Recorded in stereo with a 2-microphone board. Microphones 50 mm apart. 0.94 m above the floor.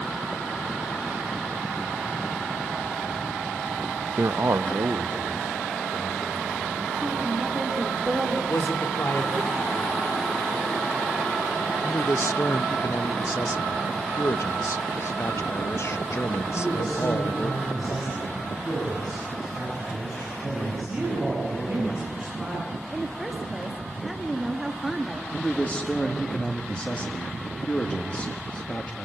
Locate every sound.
4.2 s a man speaking: 50° right (ahead or behind), 0.6 m; by 7.1 s 60° right (ahead or behind), 4.5 m
7.0 s a woman speaking: 30° right (ahead or behind), 3 m
8.5 s a man speaking: 50° left (ahead or behind), 3 m
11.8 s a man speaking: 65° left (ahead or behind), 0.5 m
16.5 s a man speaking: 5° left (ahead or behind), 6.5 m
20.9 s a woman speaking: 15° right (ahead or behind), 9 m
22.9 s a woman speaking: 5° right (ahead or behind), 1.5 m
25.3 s a man speaking: 25° left (ahead or behind), 1.5 m